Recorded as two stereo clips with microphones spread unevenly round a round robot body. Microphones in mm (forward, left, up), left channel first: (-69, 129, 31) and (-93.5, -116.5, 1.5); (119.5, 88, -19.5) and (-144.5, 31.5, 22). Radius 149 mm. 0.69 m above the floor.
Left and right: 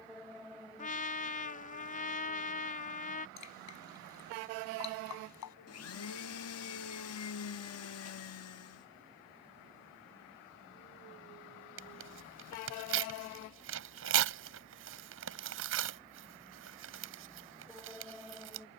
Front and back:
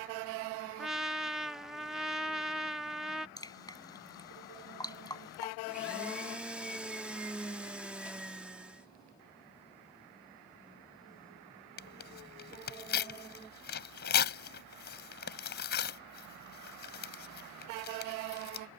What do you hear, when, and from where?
0.8 s a trumpet: 85° left
3.4 s dripping: 90° left
5.7 s a blender: 100° left
11.8 s tearing paper: 45° right